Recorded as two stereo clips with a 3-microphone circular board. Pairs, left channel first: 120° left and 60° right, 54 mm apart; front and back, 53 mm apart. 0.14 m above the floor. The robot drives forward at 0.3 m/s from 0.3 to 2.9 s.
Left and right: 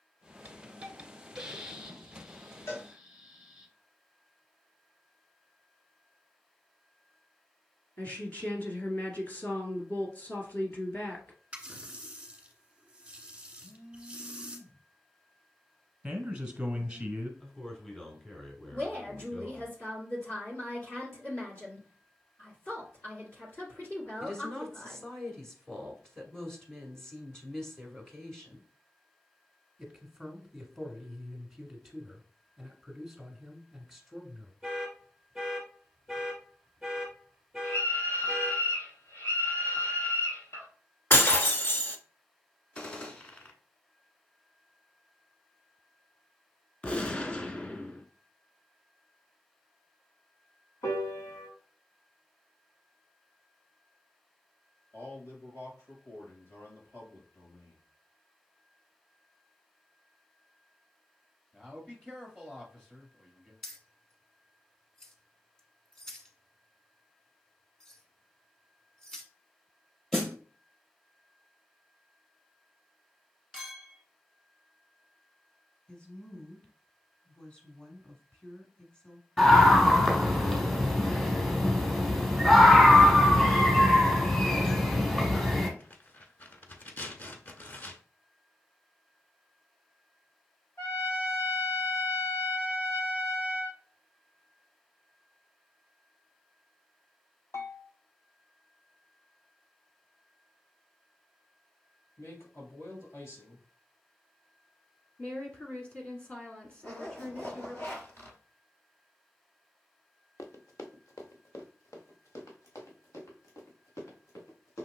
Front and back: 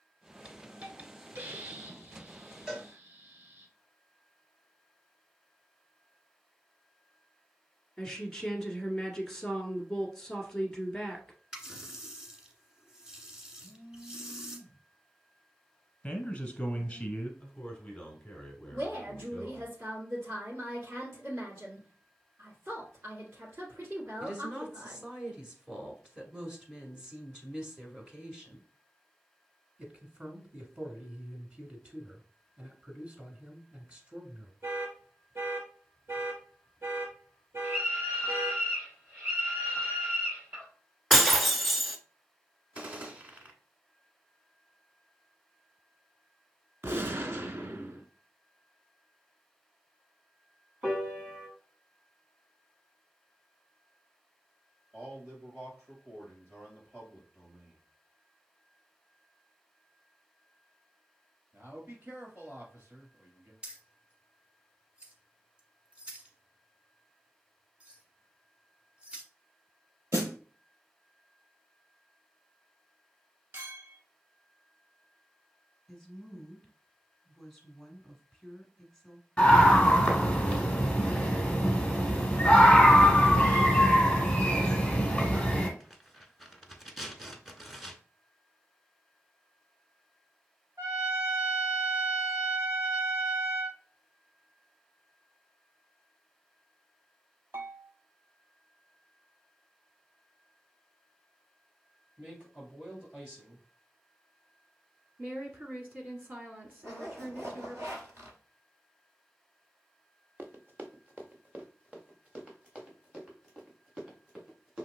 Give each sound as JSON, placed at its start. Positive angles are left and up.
{"t": 0.5, "sound": "a hiss", "azimuth_deg": -115, "distance_m": 0.7}
{"t": 2.7, "sound": "a cowbell", "azimuth_deg": 105, "distance_m": 1.5}
{"t": 8.0, "sound": "a woman speaking", "azimuth_deg": 85, "distance_m": 1.5}
{"t": 11.5, "sound": "a running tap", "azimuth_deg": -120, "distance_m": 1.2}
{"t": 13.6, "sound": "a phone buzzing", "azimuth_deg": 145, "distance_m": 1.9}
{"t": 16.0, "sound": "a man speaking", "azimuth_deg": -10, "distance_m": 1.0}
{"t": 17.4, "sound": "a man speaking", "azimuth_deg": 75, "distance_m": 1.2}
{"t": 18.7, "sound": "a woman speaking", "azimuth_deg": 160, "distance_m": 2.0}
{"t": 24.2, "sound": "a woman speaking", "azimuth_deg": 180, "distance_m": 1.2}
{"t": 29.8, "sound": "a man speaking", "azimuth_deg": -145, "distance_m": 1.1}
{"t": 34.6, "sound": "an alarm", "azimuth_deg": -150, "distance_m": 2.0}
{"t": 37.6, "sound": "a scream", "azimuth_deg": 130, "distance_m": 3.5}
{"t": 41.1, "sound": "breaking glass", "azimuth_deg": 90, "distance_m": 0.5}
{"t": 42.8, "sound": "a gunshot", "azimuth_deg": 165, "distance_m": 0.8}
{"t": 46.8, "sound": "a gunshot", "azimuth_deg": 180, "distance_m": 0.5}
{"t": 50.8, "sound": "a piano", "azimuth_deg": 105, "distance_m": 1.7}
{"t": 54.9, "sound": "a man speaking", "azimuth_deg": 125, "distance_m": 3.0}
{"t": 61.5, "sound": "a man speaking", "azimuth_deg": -165, "distance_m": 2.0}
{"t": 63.6, "sound": "keys jangling", "azimuth_deg": 180, "distance_m": 0.9}
{"t": 70.1, "sound": "a snare drum", "azimuth_deg": -155, "distance_m": 1.3}
{"t": 73.5, "sound": "a clink", "azimuth_deg": -160, "distance_m": 1.7}
{"t": 75.9, "sound": "a woman speaking", "azimuth_deg": 85, "distance_m": 1.1}
{"t": 79.4, "sound": "a scream", "azimuth_deg": 55, "distance_m": 1.1}
{"t": 85.8, "sound": "tearing paper", "azimuth_deg": 95, "distance_m": 0.6}
{"t": 90.8, "sound": "a trumpet", "azimuth_deg": 160, "distance_m": 2.0}
{"t": 97.5, "sound": "a bell", "azimuth_deg": 145, "distance_m": 0.7}
{"t": 102.2, "sound": "a man speaking", "azimuth_deg": 120, "distance_m": 2.5}
{"t": 105.2, "sound": "a woman speaking", "azimuth_deg": 170, "distance_m": 1.2}
{"t": 106.8, "sound": "a zipper", "azimuth_deg": 155, "distance_m": 1.1}
{"t": 110.4, "sound": "running footsteps", "azimuth_deg": 130, "distance_m": 0.9}